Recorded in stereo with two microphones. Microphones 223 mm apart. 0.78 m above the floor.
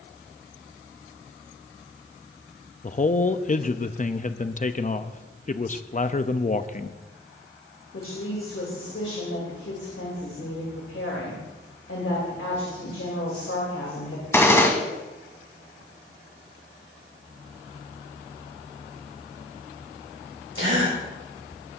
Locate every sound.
2.8 s a man speaking: 35° left (ahead or behind), 0.6 m
7.9 s a woman speaking: 75° left (ahead or behind), 3.5 m
14.3 s a gunshot: 10° left (ahead or behind), 1.8 m
20.6 s a gasp: 65° right (ahead or behind), 7 m